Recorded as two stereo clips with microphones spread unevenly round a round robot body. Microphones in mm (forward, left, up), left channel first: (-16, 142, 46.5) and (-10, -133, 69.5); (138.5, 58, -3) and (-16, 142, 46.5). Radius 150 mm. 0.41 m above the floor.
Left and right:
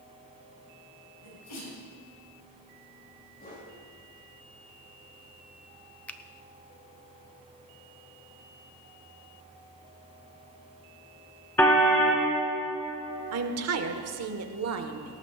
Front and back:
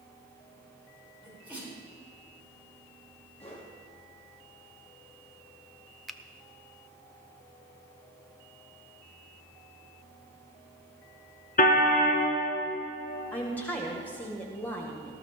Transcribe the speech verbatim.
I'm tired of seeing it lying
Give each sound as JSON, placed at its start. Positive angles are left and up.
{"t": 1.2, "sound": "a sneeze", "azimuth_deg": 65, "distance_m": 4.5}
{"t": 3.4, "sound": "a whoosh", "azimuth_deg": 30, "distance_m": 5.5}
{"t": 6.1, "sound": "a finger snap", "azimuth_deg": 25, "distance_m": 0.7}
{"t": 11.6, "sound": "a car horn", "azimuth_deg": 10, "distance_m": 2.5}
{"t": 13.3, "sound": "a woman speaking", "azimuth_deg": -95, "distance_m": 1.3}